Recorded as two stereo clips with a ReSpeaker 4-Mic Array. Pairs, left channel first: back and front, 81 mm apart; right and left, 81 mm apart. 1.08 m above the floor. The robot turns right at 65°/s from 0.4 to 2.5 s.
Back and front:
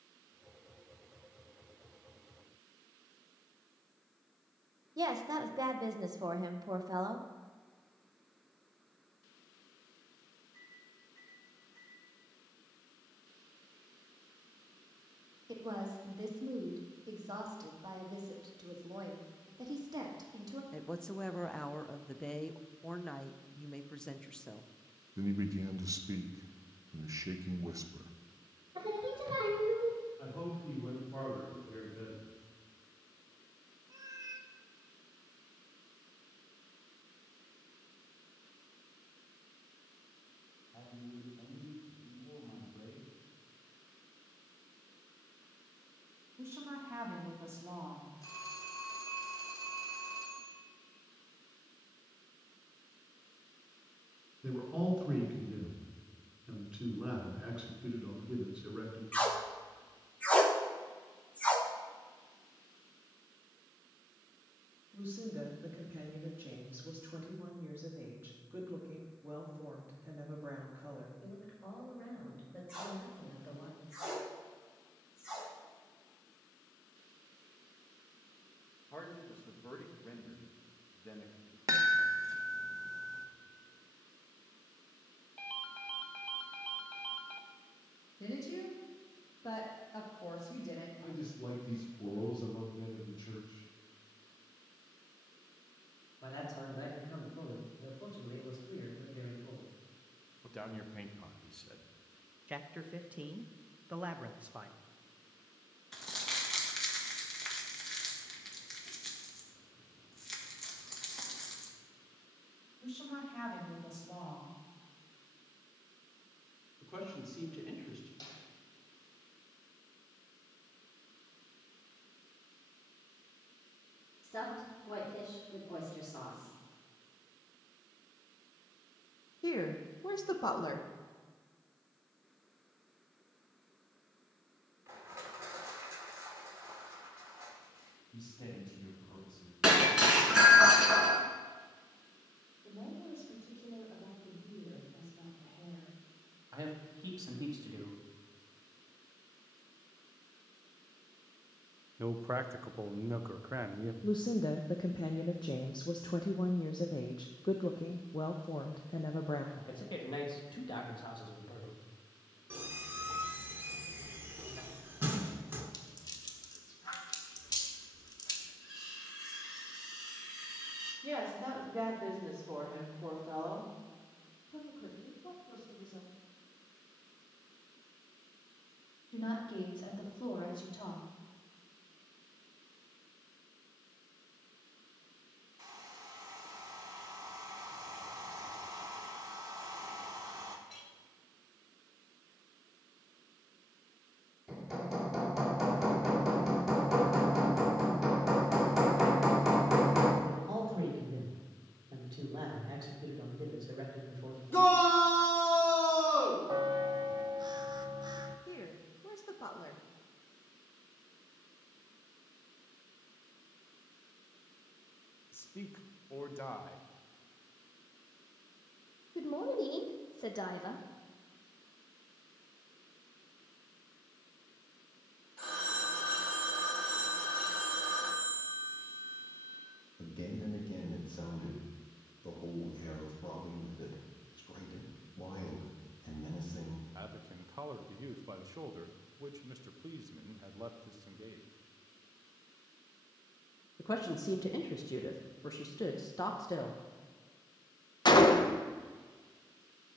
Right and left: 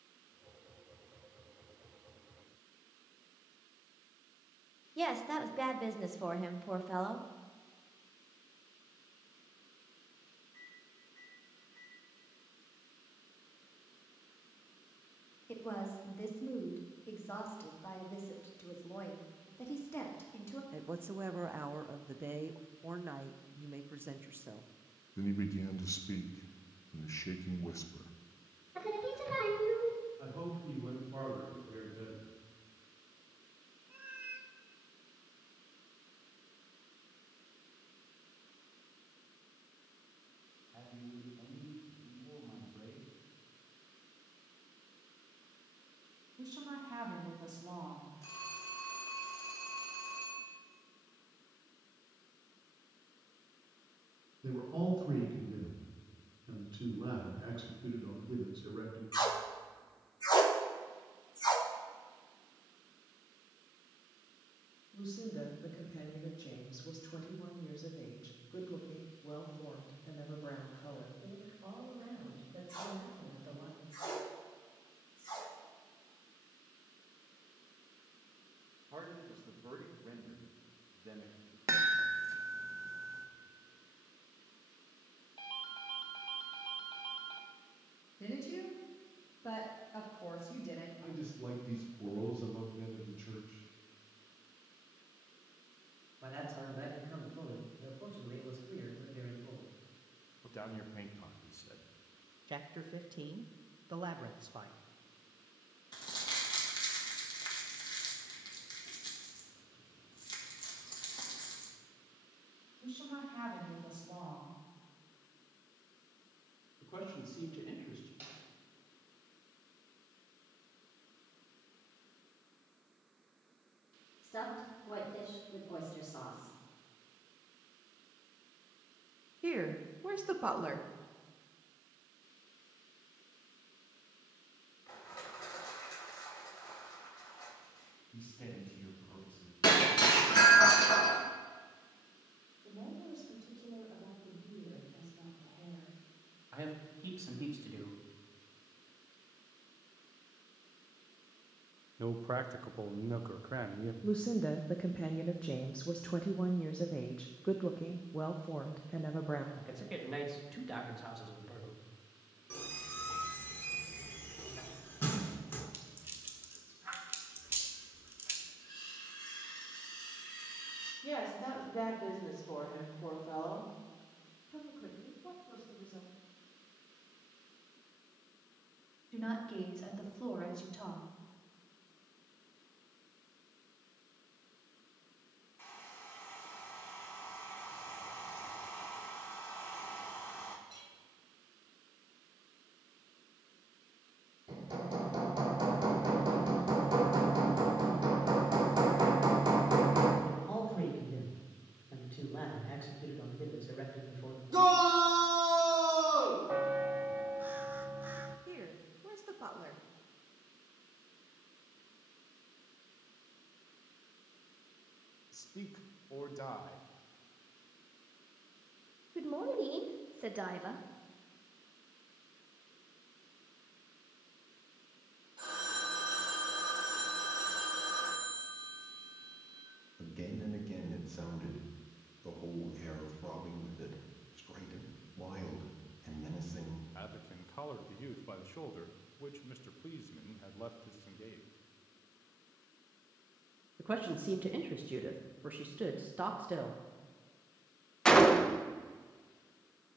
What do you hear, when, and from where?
5.0 s a woman speaking: straight ahead, 0.8 m
10.5 s a microwave: 140° right, 2.5 m
15.5 s a woman speaking: 30° right, 1.5 m
20.7 s a woman speaking: 110° left, 0.5 m
25.2 s a man speaking: 45° right, 0.7 m
28.8 s singing: 5° left, 1.2 m
30.2 s a man speaking: 110° left, 3.5 m
33.9 s a cat meowing: 25° left, 0.6 m
40.7 s a man speaking: 165° left, 3 m
46.4 s a woman speaking: 55° left, 1.3 m
48.2 s a phone ringing: 135° right, 2.5 m
54.4 s a man speaking: 80° left, 3 m
59.1 s tape being pulled: 110° right, 1.0 m
64.9 s a woman speaking: 60° right, 2.5 m
71.2 s a woman speaking: 115° left, 4.5 m
72.7 s tape being pulled: 85° right, 3 m
78.9 s a man speaking: 115° left, 1.4 m
81.7 s a chime: 40° left, 0.8 m
85.4 s a ringtone: 105° right, 0.8 m
88.2 s a woman speaking: 140° right, 1.6 m
91.0 s a man speaking: 155° left, 1.7 m
96.2 s a man speaking: 145° left, 2.5 m
100.4 s a man speaking: 100° right, 0.8 m
102.5 s a man speaking: 75° left, 0.6 m
105.9 s crumpling: 95° right, 1.5 m
112.8 s a woman speaking: 95° left, 4 m
116.8 s a woman speaking: 95° right, 2.5 m
118.2 s a snare drum: 155° left, 2 m
124.2 s a woman speaking: 135° right, 2.5 m
129.4 s a woman speaking: 160° left, 0.8 m
134.9 s crushing: 55° right, 1.9 m
138.1 s a man speaking: 160° right, 2.5 m
139.6 s breaking glass: 80° right, 2.5 m
142.6 s a woman speaking: 120° left, 3 m
146.5 s a man speaking: 40° left, 1.5 m
152.0 s a man speaking: 55° left, 0.6 m
154.0 s a woman speaking: 165° right, 0.5 m
159.6 s a man speaking: 175° left, 1.3 m
162.5 s a squeak: 45° right, 0.8 m
165.7 s a rattle: 150° left, 1.0 m
168.6 s cutlery clinking: 85° right, 3 m
171.0 s a woman speaking: 60° right, 3 m
174.5 s a woman speaking: 165° right, 2.5 m
179.1 s a woman speaking: 170° right, 1.8 m
185.6 s a hair dryer: 30° right, 1.1 m
190.7 s a clink: 90° left, 2.5 m
194.5 s hammering: 90° left, 2.5 m
200.2 s a man speaking: 35° right, 2 m
204.5 s a shout: 120° left, 3 m
206.5 s a bell: 25° left, 0.5 m
208.5 s a woman speaking: 140° left, 1.1 m
215.3 s a man speaking: 120° right, 0.8 m
219.2 s a woman speaking: 160° left, 1.0 m
225.4 s a phone ringing: 105° left, 4.5 m
230.0 s a man speaking: 175° right, 1.7 m
236.9 s a man speaking: 35° right, 0.7 m
243.8 s a woman speaking: 155° left, 0.8 m
248.1 s a gunshot: 170° right, 0.6 m